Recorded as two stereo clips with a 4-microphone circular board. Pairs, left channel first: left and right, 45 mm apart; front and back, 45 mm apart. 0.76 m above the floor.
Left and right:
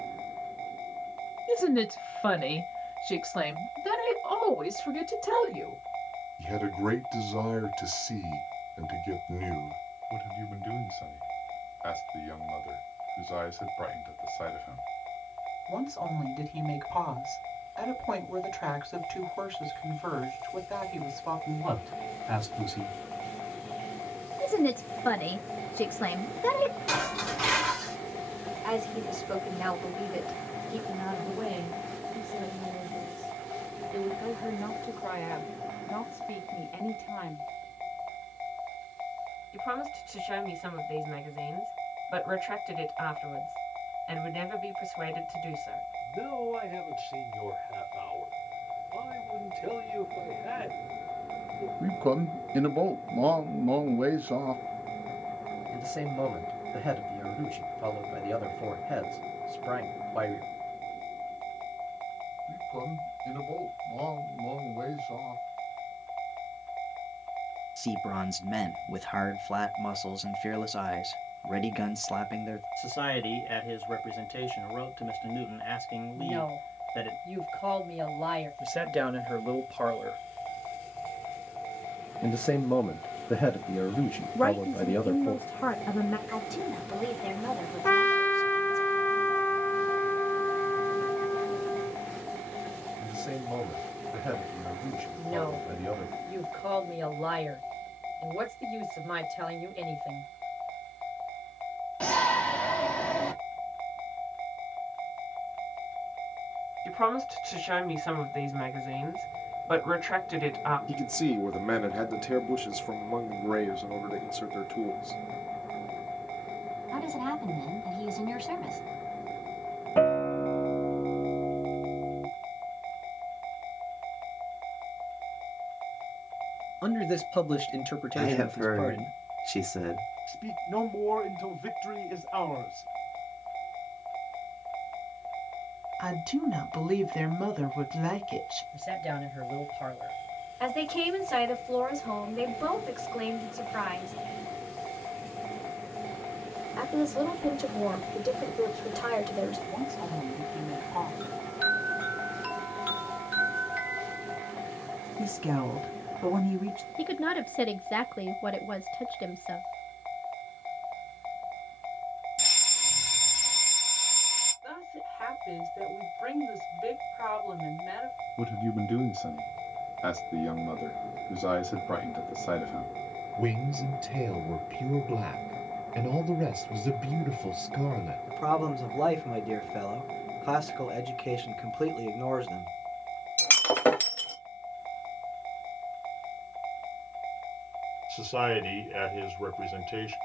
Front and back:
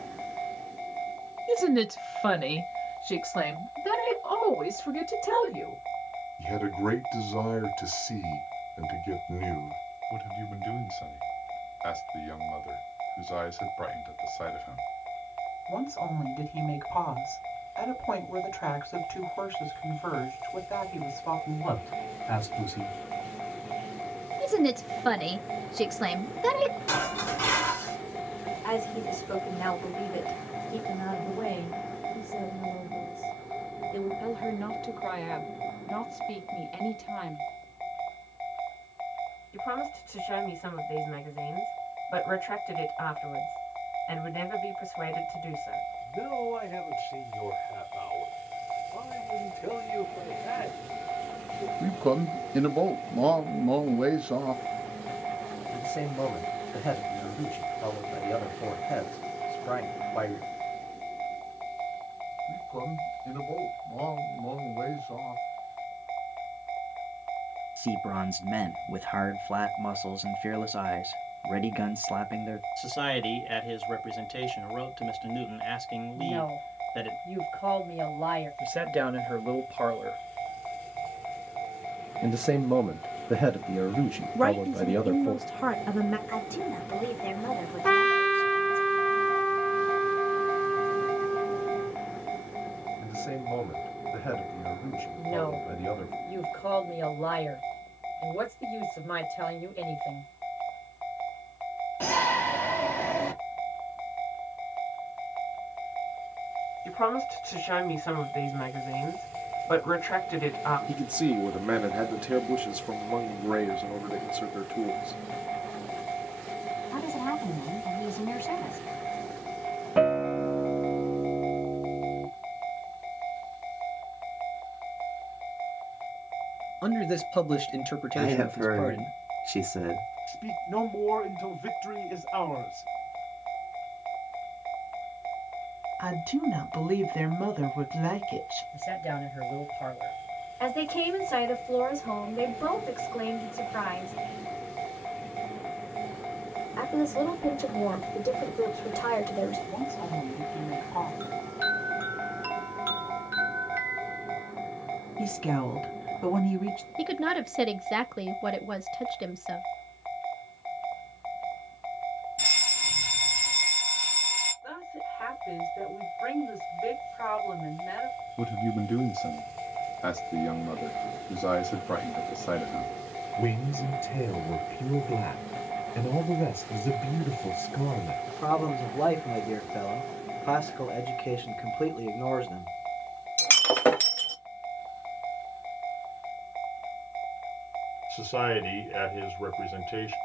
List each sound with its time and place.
1.5 s a woman speaking: 125° left, 0.7 m; by 5.8 s 10° left, 2.5 m
6.4 s a man speaking: 10° right, 1.2 m
10.1 s a man speaking: 55° left, 1.5 m
15.7 s a woman speaking: 10° right, 3 m
21.5 s a man speaking: 15° right, 2 m
24.4 s a woman speaking: 90° left, 0.8 m
26.9 s dishes clattering: 5° left, 1.9 m
28.6 s a woman speaking: 15° right, 3 m
30.7 s a woman speaking: 15° left, 3 m
34.2 s a woman speaking: 80° left, 1.3 m
39.5 s a woman speaking: 10° right, 2.5 m
46.0 s a man speaking: 20° right, 3 m
51.8 s a man speaking: 125° right, 0.7 m
55.7 s a man speaking: 20° right, 1.4 m
62.5 s a man speaking: 5° right, 2.5 m
67.8 s a man speaking: 170° left, 0.5 m
72.8 s a man speaking: 80° left, 1.1 m
76.2 s a woman speaking: straight ahead, 3.5 m
78.6 s a man speaking: 160° right, 0.8 m
82.2 s a man speaking: 115° left, 0.5 m
84.3 s a woman speaking: 85° left, 0.6 m
86.3 s a woman speaking: straight ahead, 2.0 m
87.8 s a trumpet: 65° left, 0.8 m
93.0 s a man speaking: 20° right, 1.4 m
95.2 s a woman speaking: straight ahead, 3 m
102.0 s a shout: 30° left, 1.3 m
106.8 s a woman speaking: 10° right, 2 m
110.9 s a man speaking: 150° left, 0.7 m
116.9 s a woman speaking: 10° right, 3.5 m
120.0 s a guitar: 105° left, 1.5 m
126.8 s a man speaking: 45° left, 0.8 m
128.2 s a man speaking: 165° left, 0.8 m
130.3 s a man speaking: 35° left, 1.3 m
136.0 s a woman speaking: 160° right, 1.1 m
138.7 s a man speaking: 20° right, 3.5 m
140.6 s a woman speaking: straight ahead, 2.5 m
146.8 s a woman speaking: 5° left, 2.5 m
149.7 s a woman speaking: 10° right, 3 m
151.2 s a chime: 155° right, 0.7 m
155.2 s a woman speaking: 40° right, 1.0 m
157.0 s a woman speaking: 110° left, 0.5 m
162.4 s a fire alarm: 15° right, 2.5 m
164.6 s a woman speaking: 15° left, 2.5 m
168.4 s a man speaking: 30° left, 1.0 m
173.4 s a man speaking: 25° right, 2 m
178.3 s a man speaking: 5° left, 1.2 m
183.4 s breaking glass: 40° left, 1.1 m
188.1 s a man speaking: 25° right, 2.5 m